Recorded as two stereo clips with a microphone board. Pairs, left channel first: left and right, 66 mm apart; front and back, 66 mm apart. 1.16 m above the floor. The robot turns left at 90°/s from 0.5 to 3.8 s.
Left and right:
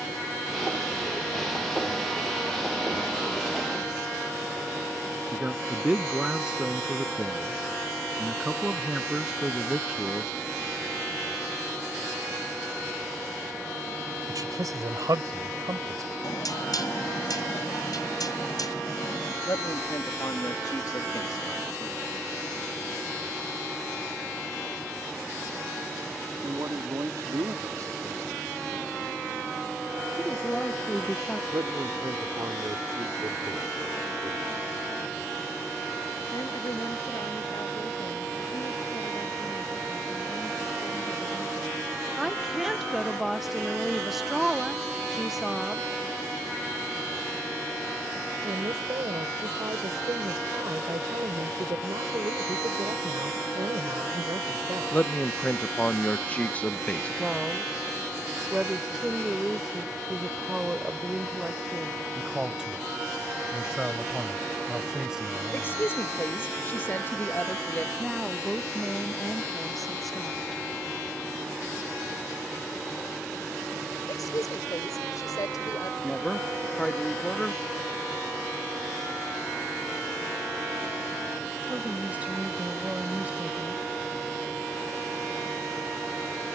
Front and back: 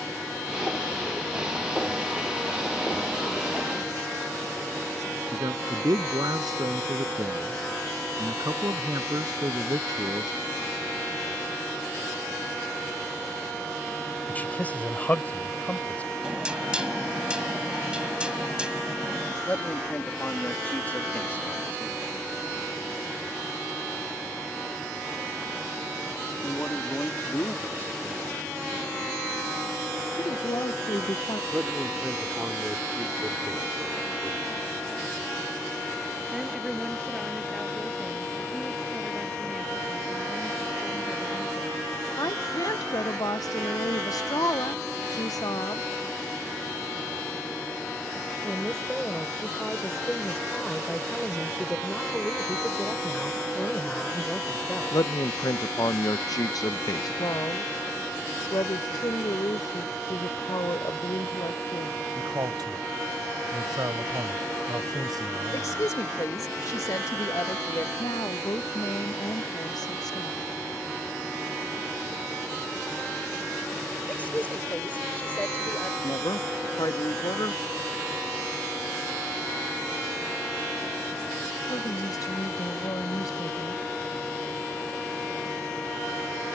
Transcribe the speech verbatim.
You got a big gladstone for the clothes and a couple of hampers for the victuals. And she kisses and hugs him and comforts him. Let me imprint upon those cheeks a kiss, says Betty. And what is going to be impressed upon her? It is largely because... Let me imprint upon those cheeks a kiss, says Betty. Then everyone put on his outdoor things, and Phoenix started acting like her cousin, running quickly and hugging and kissing. I can't go to Boston in leave Estralla, she sobbed. When Miss Gale decided to sting his pride by telling him she did not believe he could get up now, anyhow, and dress himself. Let me imprint upon your cheeks a baseball, wedded tenderly to the power of the intellectual, he called to her, and fell upon her facing around. Excuse me, please, she said to the other three, and now both man and horse had stopped. Excuse me, please, she said to the other. Never, cried the reporter. Children used to read their war newspaper.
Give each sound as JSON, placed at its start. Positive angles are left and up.
{"t": 5.3, "sound": "a man speaking", "azimuth_deg": -165}
{"t": 14.3, "sound": "a man speaking", "azimuth_deg": -65}
{"t": 16.2, "sound": "knocking", "azimuth_deg": 105}
{"t": 19.4, "sound": "a man speaking", "azimuth_deg": 65}
{"t": 26.4, "sound": "a man speaking", "azimuth_deg": -55}
{"t": 30.2, "sound": "a woman speaking", "azimuth_deg": 15}
{"t": 31.5, "sound": "a man speaking", "azimuth_deg": -120}
{"t": 36.3, "sound": "a woman speaking", "azimuth_deg": 95}
{"t": 42.2, "sound": "a woman speaking", "azimuth_deg": -5}
{"t": 48.4, "sound": "a woman speaking", "azimuth_deg": -80}
{"t": 54.9, "sound": "a man speaking", "azimuth_deg": 20}
{"t": 57.2, "sound": "a woman speaking", "azimuth_deg": -10}
{"t": 62.1, "sound": "a man speaking", "azimuth_deg": -170}
{"t": 65.5, "sound": "a woman speaking", "azimuth_deg": 35}
{"t": 68.0, "sound": "a woman speaking", "azimuth_deg": 0}
{"t": 74.1, "sound": "a woman speaking", "azimuth_deg": 65}
{"t": 76.0, "sound": "a man speaking", "azimuth_deg": 10}
{"t": 81.6, "sound": "a woman speaking", "azimuth_deg": -25}